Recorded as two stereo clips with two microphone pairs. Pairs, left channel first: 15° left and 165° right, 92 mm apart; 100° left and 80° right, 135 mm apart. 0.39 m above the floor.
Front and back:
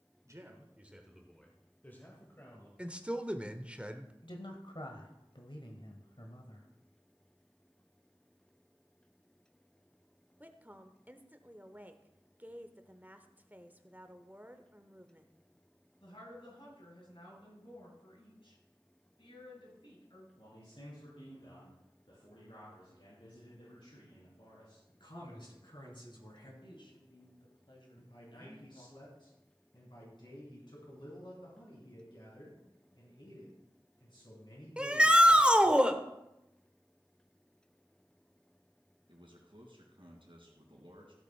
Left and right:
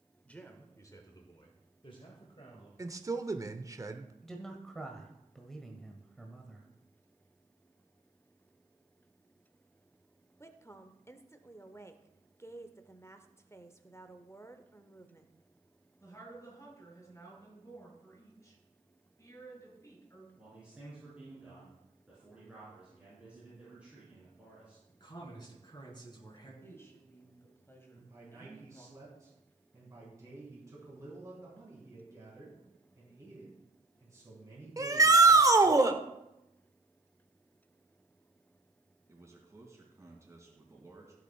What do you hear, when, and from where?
0.2 s a man speaking: 175° left, 1.5 m; by 2.7 s 65° left, 2.5 m
2.8 s a man speaking: 105° right, 0.8 m
4.2 s a man speaking: 15° left, 1.4 m
10.4 s a woman speaking: 145° left, 0.9 m
16.0 s a woman speaking: 30° left, 7 m
20.4 s a man speaking: straight ahead, 5 m
24.9 s a man speaking: 45° left, 4.5 m
26.6 s a woman speaking: 30° left, 2.5 m
27.9 s a man speaking: 15° right, 5 m
34.8 s a shout: 100° right, 1.0 m
39.1 s a man speaking: 145° right, 3 m